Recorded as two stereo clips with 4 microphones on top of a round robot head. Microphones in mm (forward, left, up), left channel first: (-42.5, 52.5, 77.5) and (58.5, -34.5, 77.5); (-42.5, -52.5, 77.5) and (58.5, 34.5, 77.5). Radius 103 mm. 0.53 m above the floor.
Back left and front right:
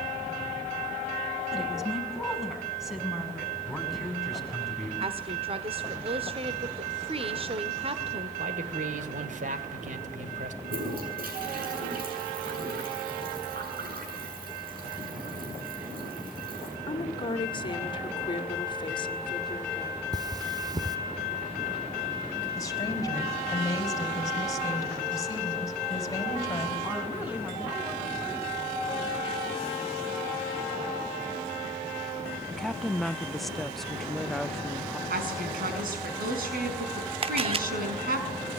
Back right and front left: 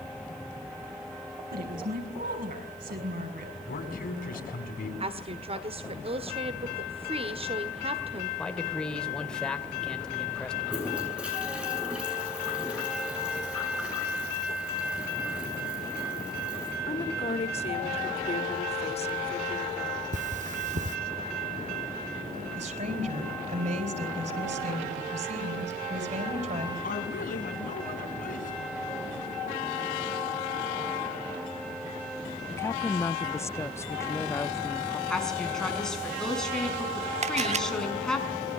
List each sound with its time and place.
1.5 s a woman speaking: 45° left, 6.5 m
3.7 s a man speaking: 130° right, 6 m
5.0 s a woman speaking: straight ahead, 1.6 m
8.4 s a man speaking: 55° right, 3 m
10.6 s a toilet flushing: 40° right, 9 m
16.9 s a woman speaking: 170° right, 2.5 m
20.1 s cutlery clinking: 20° left, 1.1 m
22.6 s a woman speaking: 75° left, 5 m
26.8 s a woman speaking: 120° right, 5.5 m
32.5 s a woman speaking: 135° right, 0.7 m
35.1 s a woman speaking: 55° right, 6.5 m
37.2 s a camera shutter: 5° left, 0.7 m